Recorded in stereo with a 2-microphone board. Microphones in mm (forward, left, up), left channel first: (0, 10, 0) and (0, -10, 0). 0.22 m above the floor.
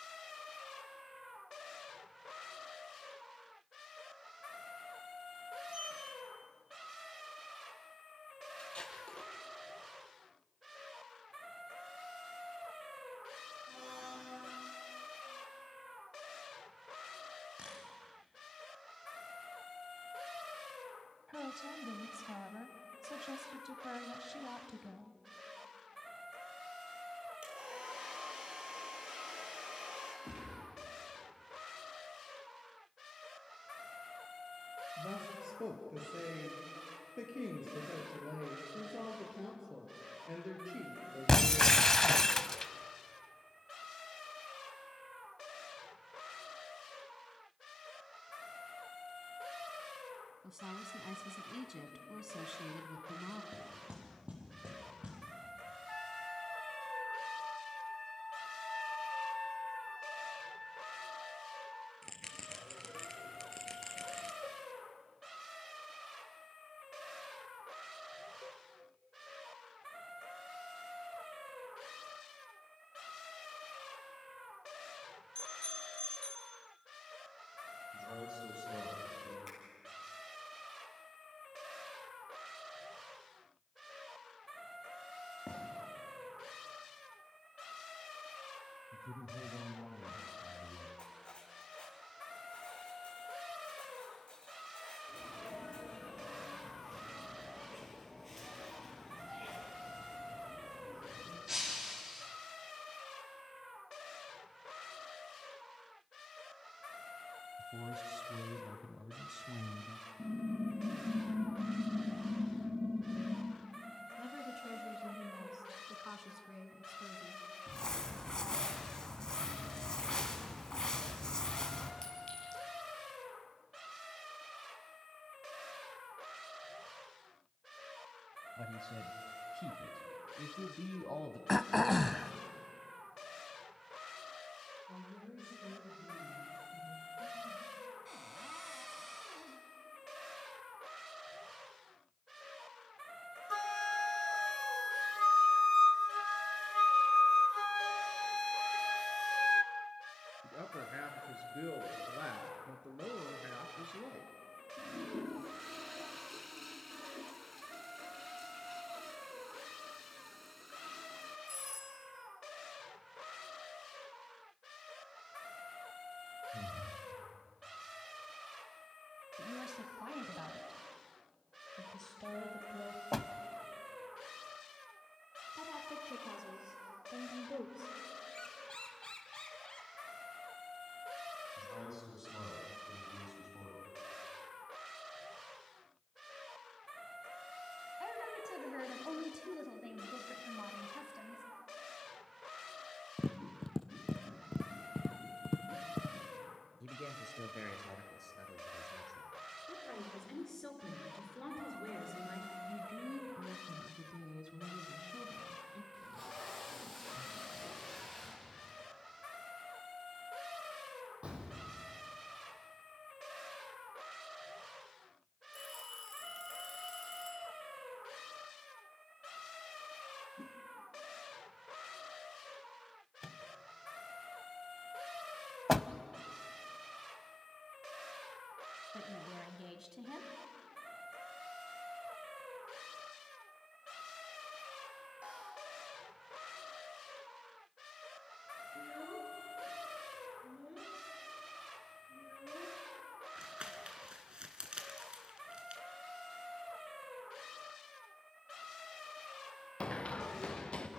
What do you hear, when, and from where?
5.7 s a sliding door: 65° right (ahead or behind), 3.5 m
8.6 s tape being pulled: 50° left (ahead or behind), 6 m
13.7 s a blender: 75° right (ahead or behind), 6.5 m
17.6 s a camera shutter: 85° right, 4.5 m
21.3 s a woman speaking: 20° right (ahead or behind), 1.2 m
27.4 s a hair dryer: 65° right (ahead or behind), 4.5 m
30.2 s a gunshot: 75° right (ahead or behind), 7 m
35.0 s a woman speaking: 30° right (ahead or behind), 5 m
41.3 s breaking glass: 25° left (ahead or behind), 0.7 m
50.4 s a woman speaking: 25° right (ahead or behind), 1.9 m
53.5 s knocking: 80° right, 5 m
55.9 s a trumpet: 20° left (ahead or behind), 1.6 m
62.0 s a bell: 20° left (ahead or behind), 2 m
64.4 s a cowbell: 25° left (ahead or behind), 1.6 m
68.4 s a cowbell: 20° left (ahead or behind), 3 m
75.3 s a bicycle bell: 50° left (ahead or behind), 2.5 m
77.9 s a man speaking: 80° right, 7.5 m
79.5 s a finger snap: 25° right (ahead or behind), 6 m
85.5 s a gunshot: 65° left (ahead or behind), 5.5 m
88.9 s a man speaking: 20° left (ahead or behind), 3 m
91.0 s cutlery clinking: 55° left (ahead or behind), 8 m
95.1 s a sneeze: 5° right (ahead or behind), 6.5 m
101.5 s breaking glass: 20° right (ahead or behind), 9.5 m
107.6 s a man speaking: 25° right (ahead or behind), 1.2 m
110.2 s typing on a keyboard: 75° right (ahead or behind), 8 m
114.2 s a woman speaking: 25° right (ahead or behind), 2.5 m
117.7 s crumpling: 35° left (ahead or behind), 2.5 m
122.0 s a clink: 30° left (ahead or behind), 3.5 m
128.6 s a man speaking: 25° left (ahead or behind), 1.2 m
131.5 s throat clearing: 5° right (ahead or behind), 0.6 m
134.9 s a woman speaking: 60° right (ahead or behind), 7 m
138.1 s a cupboard door: 5° right (ahead or behind), 2 m
143.5 s a flute: 30° left (ahead or behind), 0.7 m
150.4 s a man speaking: 60° right (ahead or behind), 3 m
154.8 s a toilet flushing: 5° left (ahead or behind), 1.1 m
161.5 s a doorbell: 25° right (ahead or behind), 7 m
166.5 s breathing: 25° left (ahead or behind), 4 m
169.4 s a woman speaking: 25° right (ahead or behind), 1.7 m
171.8 s a woman speaking: 20° left (ahead or behind), 4 m
173.1 s a door slam: 10° left (ahead or behind), 0.7 m
175.6 s a woman speaking: 40° right (ahead or behind), 4 m
178.3 s a squeak: 55° left (ahead or behind), 2.5 m
181.6 s a man speaking: 20° right (ahead or behind), 10 m
188.0 s a woman speaking: 35° right (ahead or behind), 1.6 m
193.2 s tapping: 25° left (ahead or behind), 1.4 m
196.8 s a man speaking: 5° left (ahead or behind), 3 m
199.7 s a woman speaking: 25° left (ahead or behind), 4 m
202.6 s a woman speaking: 55° right (ahead or behind), 2.5 m
205.9 s tape being pulled: 10° right (ahead or behind), 7 m
211.2 s an explosion: 85° right, 3 m
215.5 s a phone ringing: 10° right (ahead or behind), 3 m
220.4 s a whoosh: 15° left (ahead or behind), 2 m
223.2 s a microwave: centre (ahead or behind), 1.0 m
225.7 s a door slam: centre (ahead or behind), 0.7 m
228.9 s a woman speaking: 25° right (ahead or behind), 1.7 m
235.2 s a snare drum: 85° right, 6 m
238.8 s a child speaking: 50° right (ahead or behind), 2 m
243.3 s crumpling: 60° right (ahead or behind), 2.0 m
249.8 s running footsteps: 60° left (ahead or behind), 1.3 m; by 250.9 s 80° left, 2.5 m